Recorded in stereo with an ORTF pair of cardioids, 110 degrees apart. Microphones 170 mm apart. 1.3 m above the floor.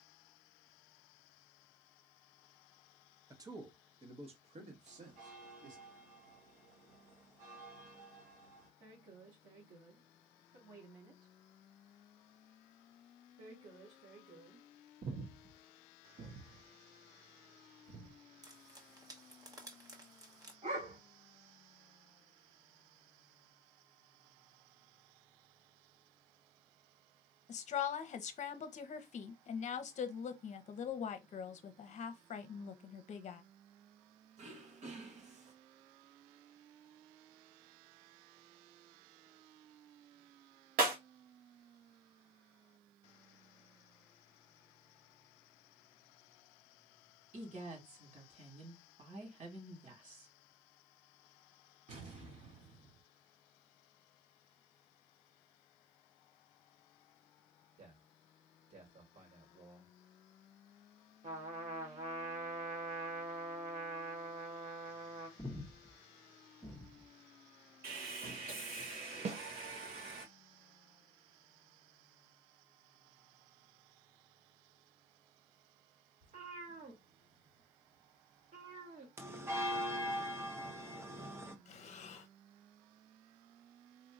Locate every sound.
3.3 s a man speaking: 20° right, 1.1 m; by 5.9 s 50° right, 2.5 m
4.9 s a bell: 60° right, 2.0 m
8.8 s a woman speaking: 60° right, 2.5 m
13.4 s a woman speaking: 70° right, 2.5 m
15.0 s breathing: 45° right, 0.9 m
18.4 s frying: 20° right, 1.2 m
20.6 s a dog barking: 50° right, 2.5 m
27.5 s a woman speaking: 45° left, 0.9 m
34.4 s throat clearing: 45° right, 1.2 m
40.8 s breaking glass: 60° right, 1.9 m
47.3 s a woman speaking: 50° right, 3 m
51.9 s an explosion: 45° right, 2.5 m
57.8 s a man speaking: 55° right, 3 m
61.2 s a trumpet: 45° right, 1.5 m
65.4 s breathing: 5° left, 1.0 m
67.8 s sawing: 70° right, 2.5 m
69.2 s a snare drum: 45° right, 0.8 m
76.2 s a cat meowing: 45° right, 1.7 m
79.2 s a bell: 15° right, 0.9 m
81.7 s breathing: 45° left, 0.9 m